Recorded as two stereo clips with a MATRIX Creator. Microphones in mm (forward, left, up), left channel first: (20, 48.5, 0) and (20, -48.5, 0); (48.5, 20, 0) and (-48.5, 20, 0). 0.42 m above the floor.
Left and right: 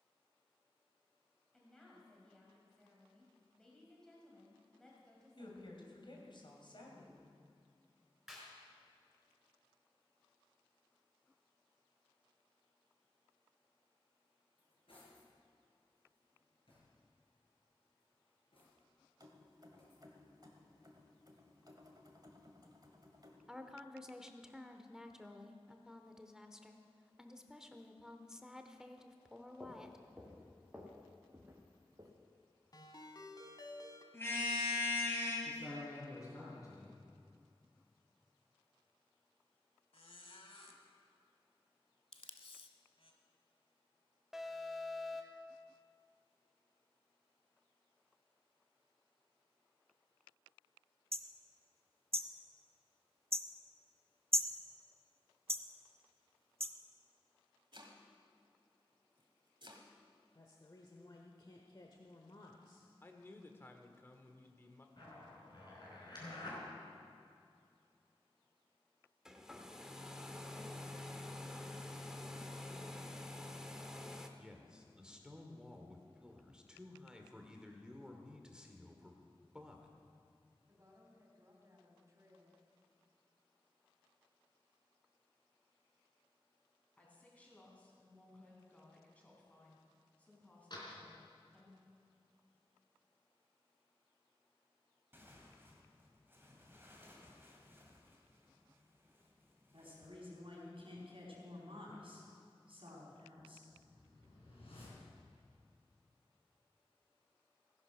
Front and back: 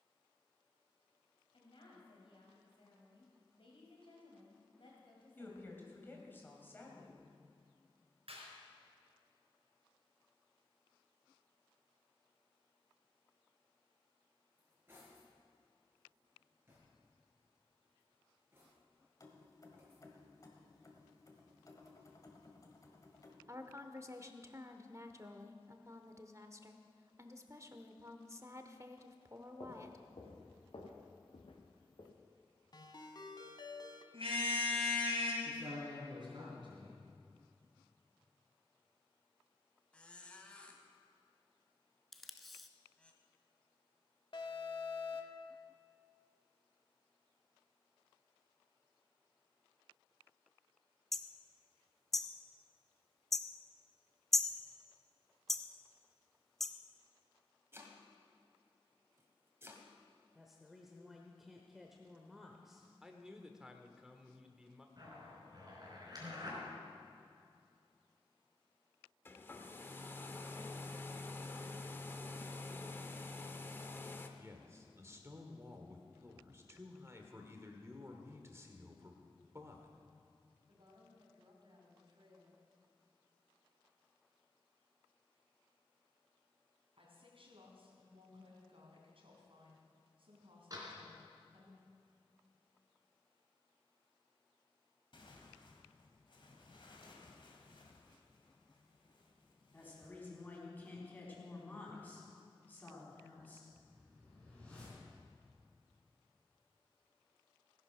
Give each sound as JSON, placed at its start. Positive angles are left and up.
{"t": 1.5, "sound": "a woman speaking", "azimuth_deg": 5, "distance_m": 2.5}
{"t": 5.4, "sound": "a woman speaking", "azimuth_deg": 65, "distance_m": 2.5}
{"t": 8.3, "sound": "a clap", "azimuth_deg": -175, "distance_m": 4.5}
{"t": 14.6, "sound": "cutlery clinking", "azimuth_deg": 110, "distance_m": 5.0}
{"t": 19.2, "sound": "keys jangling", "azimuth_deg": -50, "distance_m": 1.7}
{"t": 23.5, "sound": "a woman speaking", "azimuth_deg": -170, "distance_m": 1.0}
{"t": 29.6, "sound": "footsteps", "azimuth_deg": 0, "distance_m": 4.5}
{"t": 32.7, "sound": "a ringtone", "azimuth_deg": 45, "distance_m": 1.2}
{"t": 34.1, "sound": "a car horn", "azimuth_deg": 155, "distance_m": 4.0}
{"t": 35.5, "sound": "a man speaking", "azimuth_deg": 145, "distance_m": 4.0}
{"t": 39.9, "sound": "a squeak", "azimuth_deg": 80, "distance_m": 1.5}
{"t": 42.1, "sound": "tape being pulled", "azimuth_deg": 90, "distance_m": 0.9}
{"t": 44.3, "sound": "an alarm", "azimuth_deg": -5, "distance_m": 1.0}
{"t": 51.1, "sound": "hammering", "azimuth_deg": -85, "distance_m": 0.6}
{"t": 57.7, "sound": "chopping", "azimuth_deg": -120, "distance_m": 1.8}
{"t": 60.4, "sound": "a woman speaking", "azimuth_deg": 95, "distance_m": 1.0}
{"t": 63.0, "sound": "a man speaking", "azimuth_deg": 105, "distance_m": 1.1}
{"t": 65.0, "sound": "a zipper", "azimuth_deg": 130, "distance_m": 5.0}
{"t": 69.2, "sound": "a hair dryer", "azimuth_deg": -15, "distance_m": 0.9}
{"t": 74.4, "sound": "a man speaking", "azimuth_deg": -165, "distance_m": 1.6}
{"t": 80.7, "sound": "a woman speaking", "azimuth_deg": -150, "distance_m": 3.0}
{"t": 87.0, "sound": "a woman speaking", "azimuth_deg": 165, "distance_m": 3.5}
{"t": 90.7, "sound": "a door slam", "azimuth_deg": 130, "distance_m": 3.5}
{"t": 95.1, "sound": "tearing paper", "azimuth_deg": -25, "distance_m": 2.5}
{"t": 99.7, "sound": "a woman speaking", "azimuth_deg": -70, "distance_m": 4.0}
{"t": 103.7, "sound": "a whoosh", "azimuth_deg": 80, "distance_m": 5.0}